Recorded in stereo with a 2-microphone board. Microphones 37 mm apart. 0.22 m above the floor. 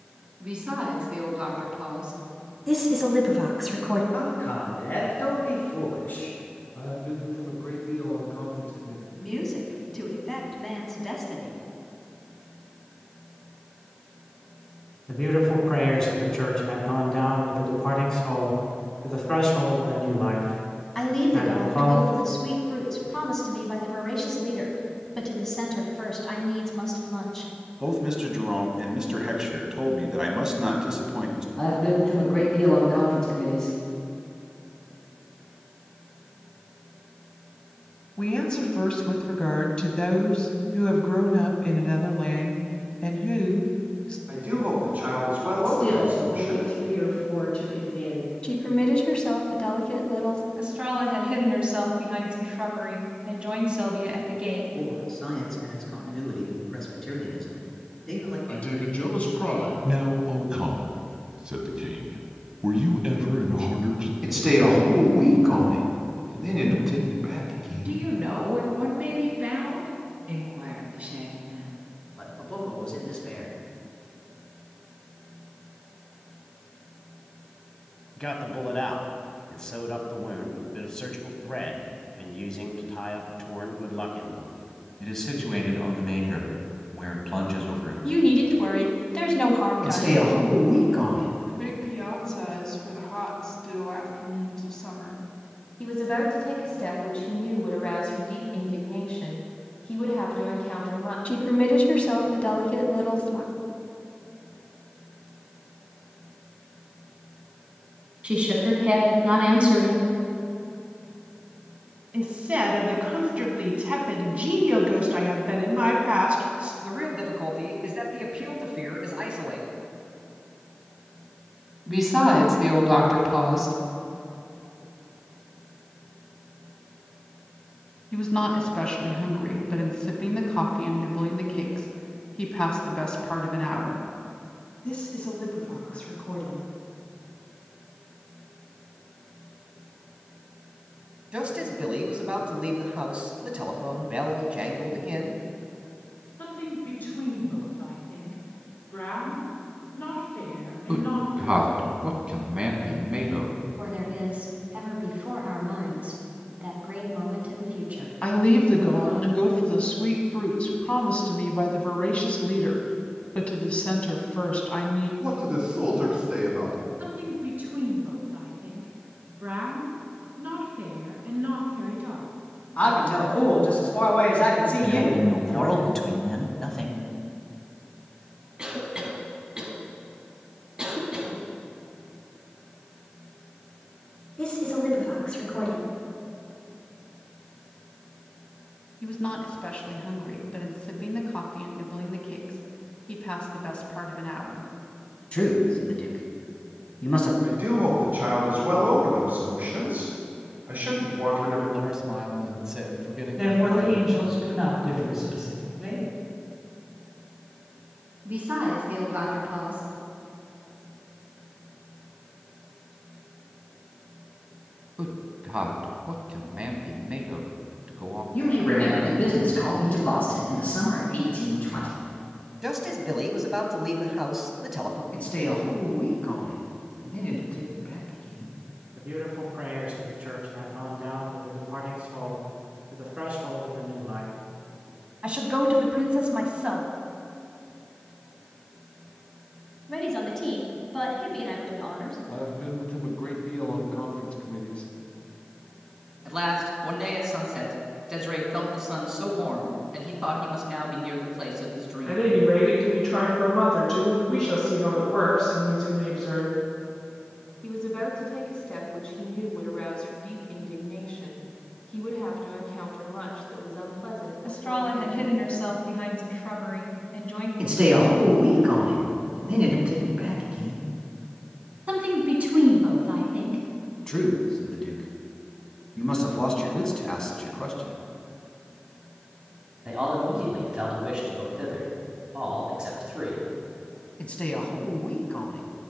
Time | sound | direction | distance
0.4 | a woman speaking | 30° right (ahead or behind) | 2.5 m
2.7 | a woman speaking | centre (ahead or behind) | 1.2 m
4.1 | a man speaking | 65° left (ahead or behind) | 3 m
6.7 | a man speaking | 60° left (ahead or behind) | 3 m
9.1 | a woman speaking | 5° left (ahead or behind) | 1.8 m
15.1 | a man speaking | 20° left (ahead or behind) | 2.5 m
20.9 | a woman speaking | 15° left (ahead or behind) | 1.4 m
27.8 | a man speaking | 20° right (ahead or behind) | 1.2 m
31.6 | a man speaking | 20° left (ahead or behind) | 1.9 m
38.2 | a woman speaking | 30° left (ahead or behind) | 1.2 m
44.3 | a man speaking | 55° right (ahead or behind) | 2.5 m
45.6 | a woman speaking | 35° left (ahead or behind) | 2.5 m
48.4 | a woman speaking | 30° left (ahead or behind) | 1.2 m
50.6 | a woman speaking | 35° right (ahead or behind) | 1.7 m
54.7 | a man speaking | 10° left (ahead or behind) | 2.5 m
58.5 | a man speaking | 45° left (ahead or behind) | 1.8 m
59.8 | a man speaking | 25° right (ahead or behind) | 1.1 m
64.2 | a man speaking | 5° right (ahead or behind) | 2.5 m
67.8 | a woman speaking | 50° right (ahead or behind) | 2.5 m
72.2 | a man speaking | 30° left (ahead or behind) | 2.5 m
78.2 | a man speaking | 20° left (ahead or behind) | 1.0 m
85.0 | a man speaking | 15° left (ahead or behind) | 1.3 m
88.0 | a woman speaking | 30° left (ahead or behind) | 1.5 m
89.8 | a man speaking | 5° right (ahead or behind) | 1.5 m
91.5 | a woman speaking | 15° left (ahead or behind) | 1.8 m
95.8 | a woman speaking | 35° left (ahead or behind) | 1.1 m
101.2 | a woman speaking | 40° left (ahead or behind) | 1.2 m
108.2 | a woman speaking | 40° right (ahead or behind) | 1.4 m
112.1 | a woman speaking | 45° right (ahead or behind) | 1.6 m
116.8 | a man speaking | 30° right (ahead or behind) | 1.1 m
121.9 | a woman speaking | 5° right (ahead or behind) | 1.7 m
128.1 | a woman speaking | 25° left (ahead or behind) | 1.2 m
134.8 | a woman speaking | 40° left (ahead or behind) | 1.7 m
141.3 | a man speaking | 35° right (ahead or behind) | 1.2 m
146.4 | a woman speaking | 65° left (ahead or behind) | 3 m
150.9 | a man speaking | 35° right (ahead or behind) | 1.5 m
153.8 | a woman speaking | 50° right (ahead or behind) | 2.5 m
158.2 | a woman speaking | 40° left (ahead or behind) | 1.3 m
165.2 | a man speaking | 30° right (ahead or behind) | 2.5 m
167.0 | a woman speaking | 60° right (ahead or behind) | 2 m
172.8 | a man speaking | 45° left (ahead or behind) | 2 m
174.8 | a man speaking | 15° left (ahead or behind) | 1.1 m
178.6 | a cough | 25° right (ahead or behind) | 1.9 m
184.4 | a woman speaking | 30° left (ahead or behind) | 3 m
189.0 | a woman speaking | 35° left (ahead or behind) | 1.3 m
195.3 | a man speaking | 35° left (ahead or behind) | 1.3 m
197.4 | a man speaking | 65° right (ahead or behind) | 3 m
201.7 | a man speaking | 20° right (ahead or behind) | 1.2 m
203.3 | a man speaking | 10° right (ahead or behind) | 1.7 m
208.2 | a woman speaking | 60° right (ahead or behind) | 2 m
215.0 | a man speaking | 35° right (ahead or behind) | 1.2 m
218.3 | a man speaking | 55° left (ahead or behind) | 2 m
222.6 | a man speaking | 5° right (ahead or behind) | 1.0 m
225.1 | a man speaking | 45° left (ahead or behind) | 1.8 m
228.9 | a man speaking | 40° right (ahead or behind) | 2.5 m
235.2 | a woman speaking | 35° right (ahead or behind) | 1.2 m
239.9 | a woman speaking | 15° left (ahead or behind) | 1.9 m
242.3 | a man speaking | 40° left (ahead or behind) | 1.4 m
246.2 | a man speaking | 15° right (ahead or behind) | 1.9 m
252.1 | a woman speaking | 10° left (ahead or behind) | 2 m
257.6 | a woman speaking | 30° left (ahead or behind) | 2.0 m
264.4 | a woman speaking | 40° left (ahead or behind) | 1.4 m
267.6 | a man speaking | 35° right (ahead or behind) | 2.5 m
271.9 | a woman speaking | 45° right (ahead or behind) | 1.9 m
274.1 | a man speaking | 15° left (ahead or behind) | 1.5 m
279.9 | a man speaking | 30° right (ahead or behind) | 1.7 m
284.2 | a man speaking | 35° left (ahead or behind) | 1.2 m